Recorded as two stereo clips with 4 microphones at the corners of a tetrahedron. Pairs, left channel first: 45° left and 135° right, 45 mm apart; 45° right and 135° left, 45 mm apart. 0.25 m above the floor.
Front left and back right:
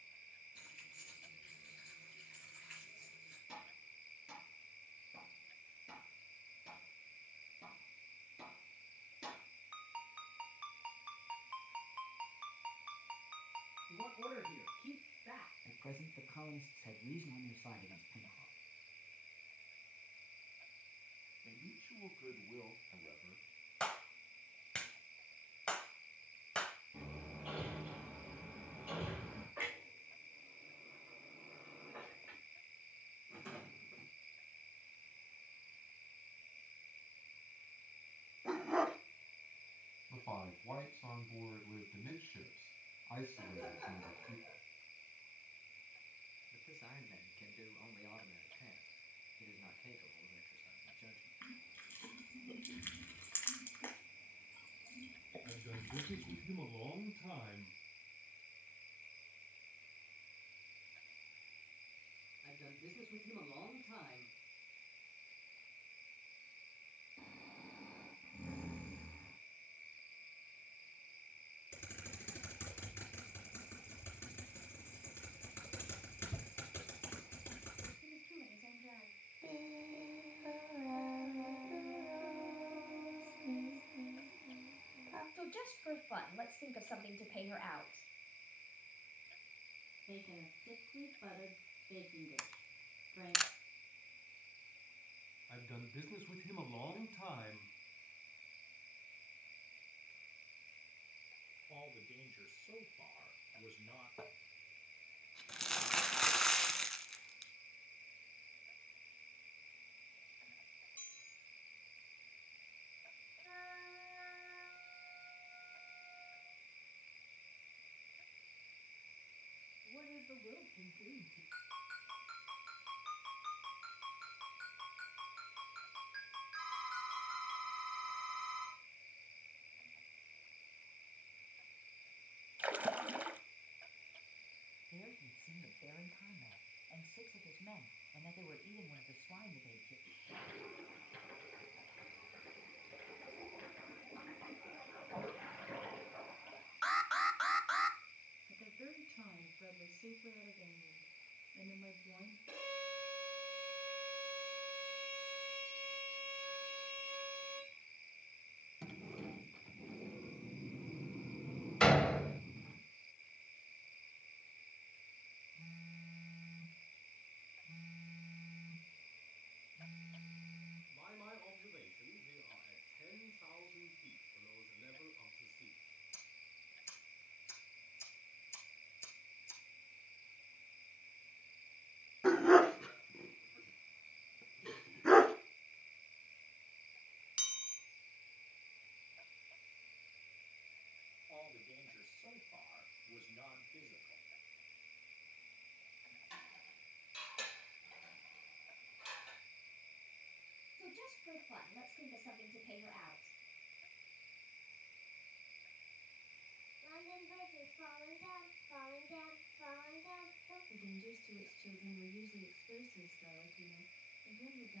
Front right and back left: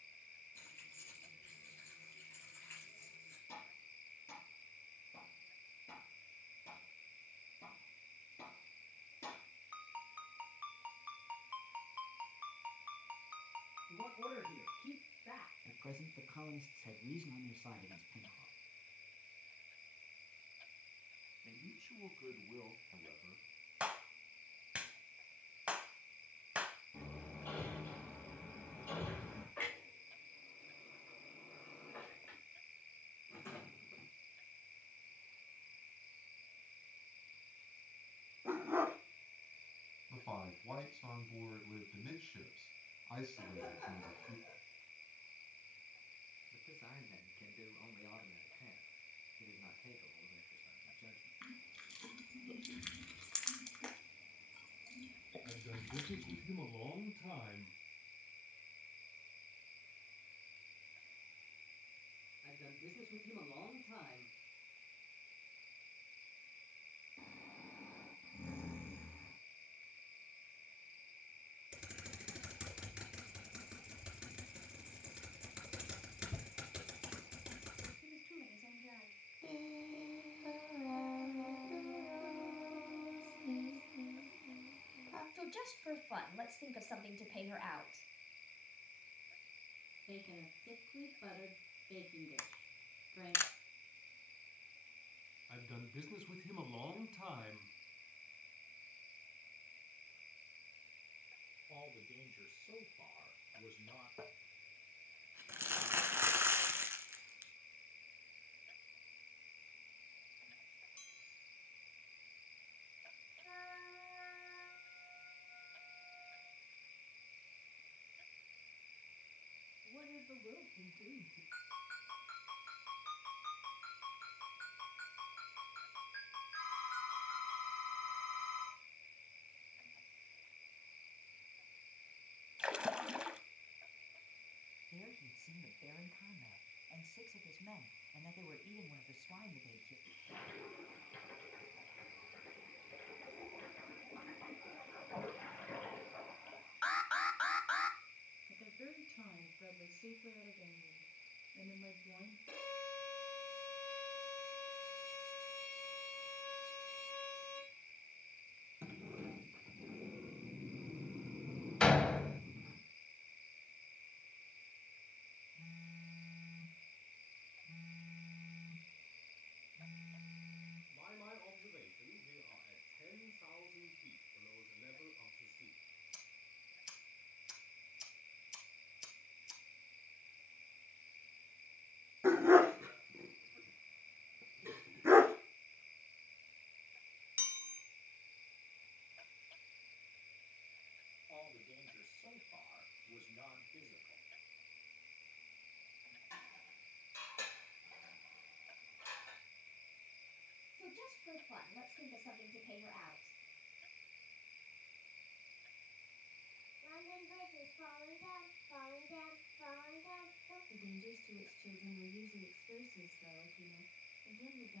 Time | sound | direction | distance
0.6 | keys jangling | 70° right | 4 m
3.5 | tapping | 60° right | 4 m
9.7 | a ringtone | 170° left | 0.8 m
13.9 | a man speaking | 80° right | 5.5 m
15.7 | a man speaking | 75° left | 1.8 m
21.4 | a man speaking | 35° left | 1.8 m
23.8 | a clap | 95° left | 1.1 m
26.9 | hammering | 80° right | 5 m
29.6 | a clunk | 95° right | 4 m
33.3 | a rattle | 75° right | 4.5 m
38.5 | a dog barking | 155° left | 0.6 m
40.1 | a man speaking | 30° left | 2.5 m
43.4 | laughter | 90° right | 6.5 m
46.5 | a man speaking | 50° right | 2.5 m
51.4 | crushing | 30° left | 1.7 m
55.4 | a man speaking | 100° right | 5 m
62.4 | a man speaking | 40° right | 2.5 m
67.2 | snoring | 15° right | 1.8 m
71.7 | typing on a keyboard | 65° left | 3 m
78.0 | a woman speaking | 145° right | 2.0 m
79.4 | singing | 110° right | 1.0 m
85.3 | a woman speaking | 40° left | 1.8 m
90.1 | a woman speaking | 110° right | 2.5 m
92.4 | a camera shutter | 35° right | 0.6 m
95.5 | a man speaking | 70° left | 1.7 m
101.7 | a man speaking | 50° right | 4.5 m
104.2 | crumpling | 125° left | 0.8 m
111.0 | a chime | 10° left | 2.5 m
113.4 | a flute | 70° right | 6 m
119.8 | a woman speaking | 85° left | 2.0 m
121.5 | a ringtone | 50° right | 5 m
126.5 | a phone ringing | 55° right | 5.5 m
132.6 | a splash | 170° right | 0.5 m
134.9 | a man speaking | 40° left | 1.2 m
140.1 | a toilet flushing | 90° right | 5 m
146.8 | an alarm | 25° right | 0.9 m
148.5 | a woman speaking | 85° right | 3.5 m
152.5 | a violin | 95° right | 5.5 m
158.8 | a sliding door | 130° left | 1.2 m
161.8 | a door slam | straight ahead | 0.9 m
165.6 | a phone buzzing | 45° right | 3 m
170.9 | a man speaking | 50° right | 3.5 m
176.1 | ticking | 55° left | 1.5 m
182.2 | a dog barking | 120° left | 0.9 m
187.4 | a chime | 160° left | 1.7 m
191.3 | a man speaking | 65° right | 5 m
196.3 | dishes clattering | 60° right | 4.5 m
200.8 | a woman speaking | 50° right | 4.5 m
206.8 | singing | 70° right | 5.5 m
210.7 | a woman speaking | 60° right | 5 m